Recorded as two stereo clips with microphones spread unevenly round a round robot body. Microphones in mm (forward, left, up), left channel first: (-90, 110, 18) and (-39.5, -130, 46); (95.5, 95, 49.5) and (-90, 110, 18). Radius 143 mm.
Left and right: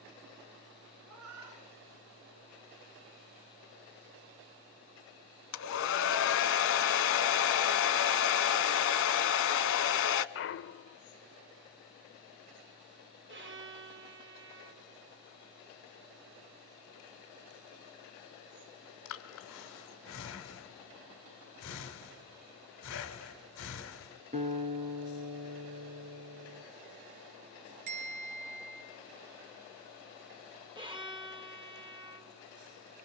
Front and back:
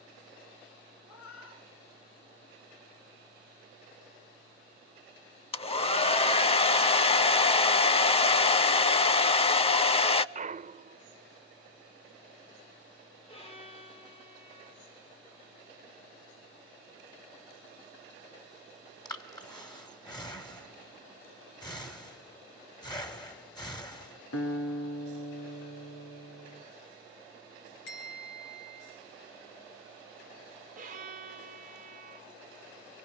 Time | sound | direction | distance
1.0 | a cat meowing | 25° right | 1.2 m
5.5 | a hair dryer | 50° left | 0.7 m
10.3 | a clunk | 130° left | 0.8 m
13.3 | a violin | 60° right | 1.1 m
19.1 | breathing | 65° left | 2.0 m
24.3 | a guitar | 10° right | 2.5 m
27.9 | a bell | 55° right | 4 m
30.8 | a violin | 150° right | 1.7 m